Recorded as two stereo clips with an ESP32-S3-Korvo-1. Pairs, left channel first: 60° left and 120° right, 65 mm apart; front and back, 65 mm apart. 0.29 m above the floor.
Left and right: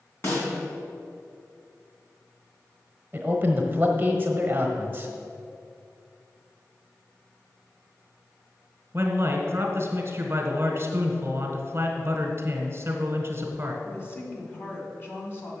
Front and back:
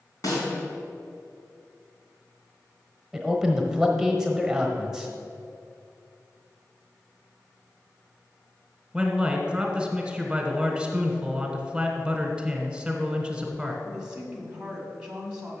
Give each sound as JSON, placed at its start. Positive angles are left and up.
{"t": 0.2, "sound": "a snare drum", "azimuth_deg": 15, "distance_m": 3.5}
{"t": 3.1, "sound": "a man speaking", "azimuth_deg": -110, "distance_m": 1.2}
{"t": 8.9, "sound": "a man speaking", "azimuth_deg": -110, "distance_m": 1.3}
{"t": 13.8, "sound": "a woman speaking", "azimuth_deg": 105, "distance_m": 2.0}